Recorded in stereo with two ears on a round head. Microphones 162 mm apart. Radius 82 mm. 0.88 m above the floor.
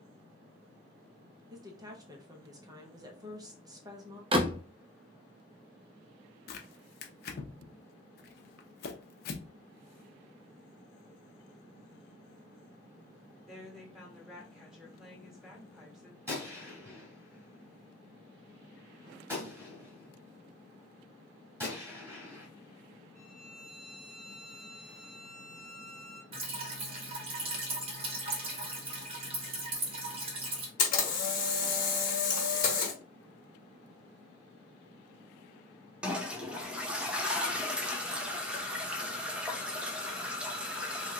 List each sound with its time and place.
1.5 s a woman speaking: 20° right (ahead or behind), 0.7 m
4.3 s a door slam: 30° right (ahead or behind), 0.5 m
6.5 s tearing paper: 50° left (ahead or behind), 0.6 m
13.5 s a woman speaking: centre (ahead or behind), 1.2 m
16.3 s a gunshot: 10° right (ahead or behind), 2.5 m
23.1 s a violin: 10° right (ahead or behind), 2.5 m
26.3 s dripping: 30° right (ahead or behind), 0.9 m
30.8 s a camera shutter: 45° left (ahead or behind), 1.5 m
36.0 s a toilet flushing: 5° right (ahead or behind), 0.6 m